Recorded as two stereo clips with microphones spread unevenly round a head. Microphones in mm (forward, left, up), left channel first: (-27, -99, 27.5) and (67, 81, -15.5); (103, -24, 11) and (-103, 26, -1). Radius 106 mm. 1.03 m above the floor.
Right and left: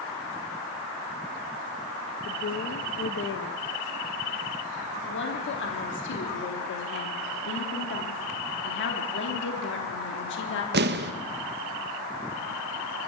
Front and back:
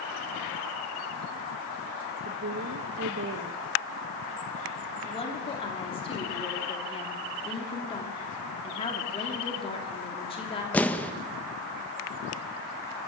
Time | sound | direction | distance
2.2 | a woman speaking | 160° right | 1.1 m
5.0 | a woman speaking | 80° right | 3 m
10.7 | an explosion | 70° left | 1.3 m